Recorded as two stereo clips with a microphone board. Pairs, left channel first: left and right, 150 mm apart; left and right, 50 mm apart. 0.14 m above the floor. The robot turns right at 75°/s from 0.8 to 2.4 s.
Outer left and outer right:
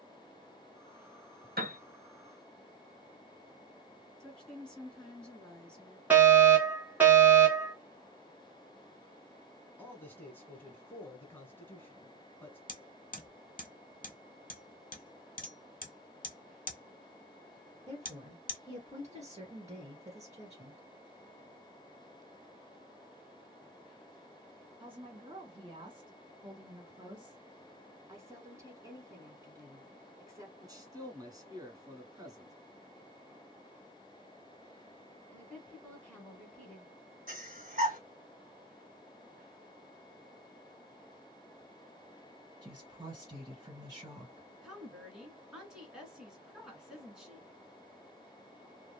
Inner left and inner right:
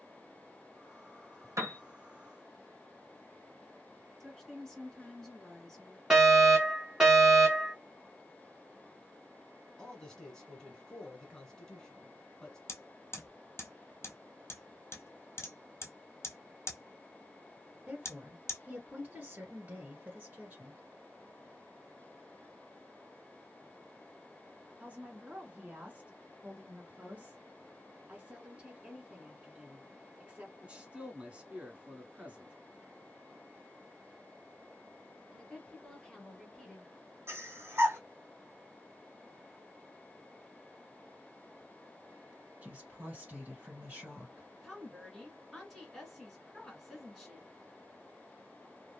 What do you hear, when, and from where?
1.6 s a piano: 75° right (ahead or behind), 1.1 m; by 1.8 s 85° right, 1.1 m
4.2 s a woman speaking: 5° left (ahead or behind), 1.6 m
6.1 s a fire alarm: 10° right (ahead or behind), 2 m
9.8 s a man speaking: 15° left (ahead or behind), 1.2 m
12.7 s hammering: 60° left (ahead or behind), 0.9 m
17.9 s a woman speaking: 20° right (ahead or behind), 1.4 m
24.8 s a woman speaking: 30° right (ahead or behind), 1.8 m
28.1 s a woman speaking: 20° right (ahead or behind), 1.2 m
30.6 s a man speaking: 25° right (ahead or behind), 1.1 m
35.3 s a woman speaking: 10° left (ahead or behind), 1.1 m
37.3 s breathing: 55° right (ahead or behind), 1.5 m
42.6 s a woman speaking: 30° right (ahead or behind), 1.6 m
44.6 s a woman speaking: 5° right (ahead or behind), 1.7 m